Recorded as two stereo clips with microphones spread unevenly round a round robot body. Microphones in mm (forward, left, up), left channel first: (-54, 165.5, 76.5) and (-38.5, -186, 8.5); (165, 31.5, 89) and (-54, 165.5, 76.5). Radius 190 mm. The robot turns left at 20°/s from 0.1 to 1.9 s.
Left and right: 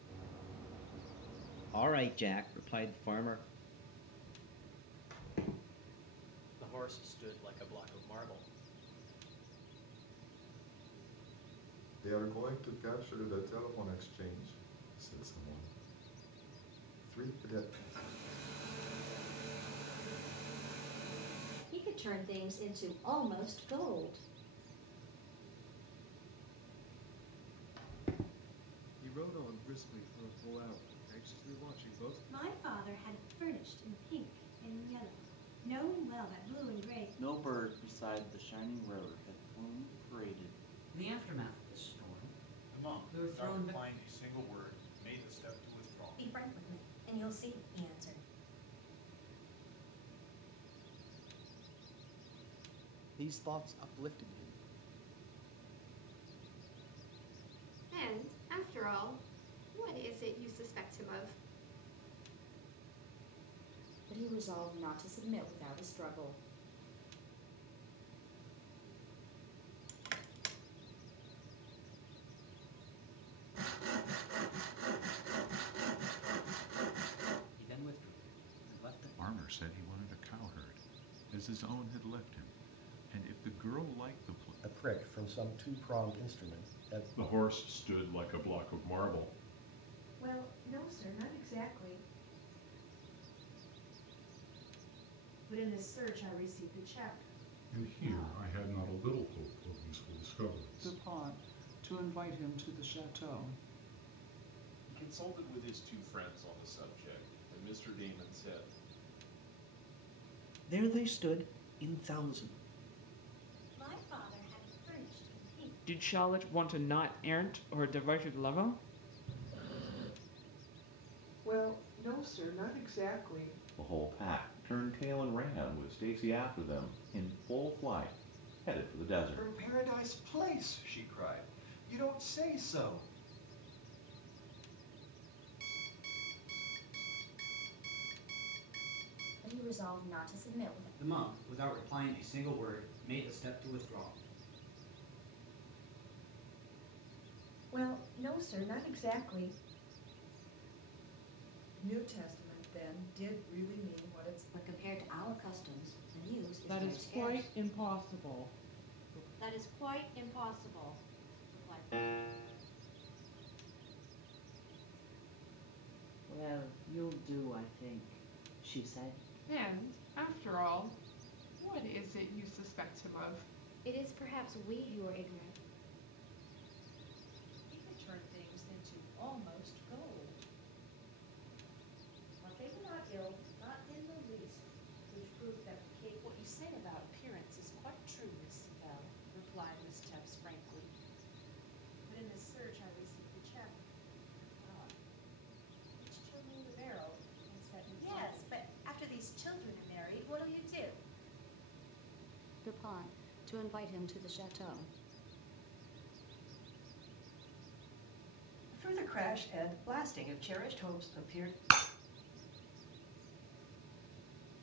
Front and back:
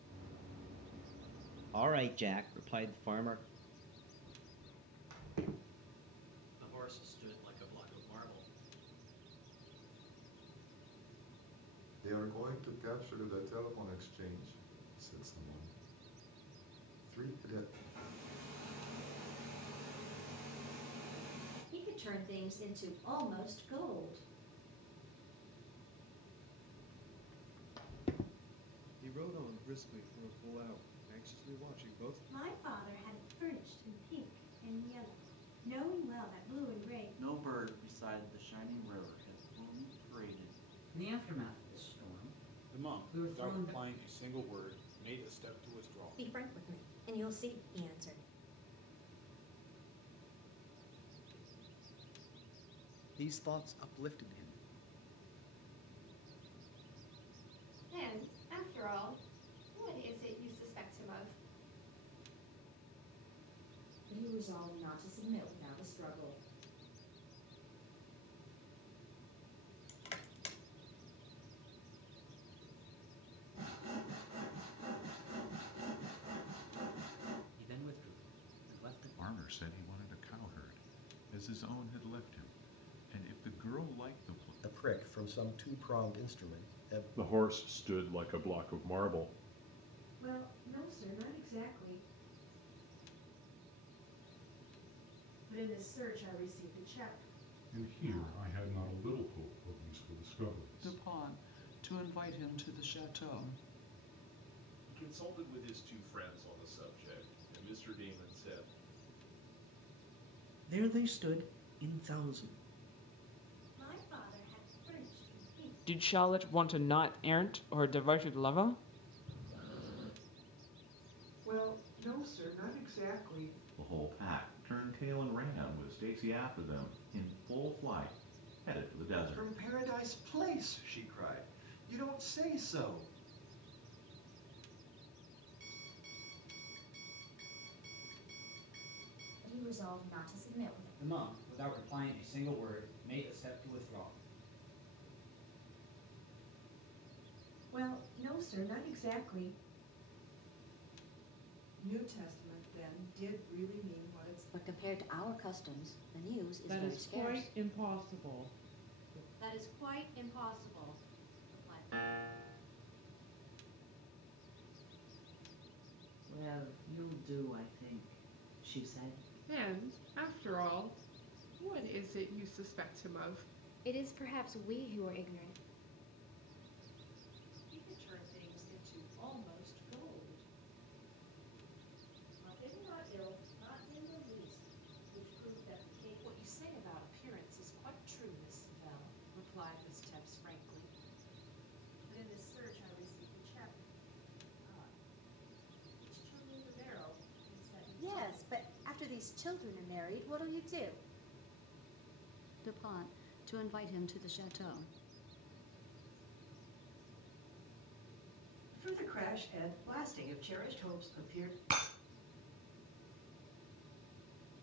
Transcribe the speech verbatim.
"All right, Jack," replied the farmer. The horse stood like a block of marble. "They are going to capture the telephone exchange," said someone. Three cadet He could turn things into almost gold. He rode on briskly for a full hour, anxiously watching both. My father had it furnished in pink and yellow, knowing well that blue and gray. No bird beside the shining road had flown paraded. In the aftermath of this storm, the monk, without replying a single word, made the step to withdraw. "Be frank with me, and you'll see," he answered. These thoughts uplifted him. "And, after all, what is it you suspect him of?" But he resolved not to submit without a struggle. He then withdrew and left them. The farmer said he wanted a cowherd, as his own had left him, and if the girl liked the pl- A prick from some two-pronged instrument. At- the horse stood like a block of marble. "Well, no, sir, not exactly. But in this search I received a check. And here I had not a little hope of useful discoveries." Dupont to invite him to the chateau. He consulted with his two friends on the subject, and Mister Damon said, There they stood, in thousands. My father had it furnished in pink. Did Charlotte want a knight-errant or a devoted lover? Well, no, sir, not exactly. The whole pack turned tail and ran, with Stacy after them, in full flight, headed for the desert. "From Paradise Place!" she cried. "You don't say so!" But he resolved not to submit with it. The monk, without replying a single word, made the step to withdraw. "Well, no, sir, not exactly." New Testament, then, did really mean what it's... But compared to our customs, the news is very scarce. That is quite impossible. That is quite impossible, replied the... "Well, you'll do, I think," she said. "And, after all, what is it you suspect him of?" "It is perhaps we who are ignorant." He could turn things into almost gold. But they were not ill, not in the least, which proved that the cake... "What you say about appearance is quite true, Miss Savell," replied Miss Tebbs frankly. "But in this search I received a check, ah, which tickled the marrow and set him... Yes, but after these children are married, what'll you do?" Dupont to invite him to the chateau. Through the crash and blasting of cherished hopes appeared...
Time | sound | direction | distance
1.7 | a man speaking | 165° left | 0.7 m
4.3 | footsteps | 135° left | 2.5 m
6.6 | a man speaking | 175° left | 2 m
12.0 | a man speaking | 150° left | 3 m
17.7 | a hair dryer | 150° right | 4 m
21.7 | a woman speaking | 160° right | 2 m
26.8 | footsteps | 65° left | 1.5 m
29.0 | a man speaking | 145° left | 1.3 m
32.3 | a woman speaking | 160° right | 6.5 m
37.2 | a man speaking | 170° left | 1.6 m
40.9 | a man speaking | 160° right | 5 m
42.7 | a man speaking | 80° left | 2 m
46.2 | a woman speaking | 75° left | 3 m
53.2 | a man speaking | 35° right | 0.5 m
57.9 | a woman speaking | 145° right | 2.5 m
64.1 | a woman speaking | 155° right | 1.7 m
69.9 | crushing | 90° right | 1.0 m
73.5 | sawing | 140° right | 0.6 m
77.6 | a man speaking | 140° left | 1.7 m
79.2 | a man speaking | 55° right | 0.9 m
84.6 | a man speaking | 5° right | 1.1 m
87.2 | a man speaking | 75° left | 1.0 m
90.2 | a woman speaking | 170° left | 5 m
95.5 | a woman speaking | 160° right | 5.5 m
97.7 | a man speaking | 150° right | 3.5 m
100.8 | a woman speaking | 10° right | 1.2 m
104.9 | a man speaking | 165° right | 4.5 m
110.7 | a man speaking | 165° left | 1.4 m
113.8 | a woman speaking | 175° right | 5 m
115.9 | a woman speaking | 25° left | 0.6 m
119.3 | breathing | 145° right | 2.5 m
121.5 | a woman speaking | 170° left | 3 m
123.8 | a man speaking | 170° left | 1.3 m
129.4 | a man speaking | 135° left | 2 m
135.6 | an alarm clock | 155° right | 2 m
139.4 | a woman speaking | 170° right | 5 m
141.0 | a man speaking | 145° right | 2 m
147.7 | a woman speaking | 170° left | 3.5 m
151.8 | a woman speaking | 170° right | 4.5 m
154.5 | a woman speaking | 45° left | 2 m
156.7 | a woman speaking | 175° left | 1.0 m
159.4 | a woman speaking | 170° left | 3 m
161.9 | a piano | 165° left | 1.2 m
166.3 | a woman speaking | 170° left | 1.4 m
169.5 | a woman speaking | 125° left | 1.8 m
173.8 | a woman speaking | 20° left | 1.4 m
177.7 | a woman speaking | 165° right | 4.5 m
182.4 | a woman speaking | 175° right | 3.5 m
186.2 | a woman speaking | 165° left | 3 m
192.1 | a woman speaking | 165° right | 5.5 m
198.0 | a woman speaking | 75° left | 2 m
202.6 | a woman speaking | 10° right | 0.8 m
208.7 | a man speaking | 175° right | 4 m
211.7 | breaking glass | 140° right | 2.5 m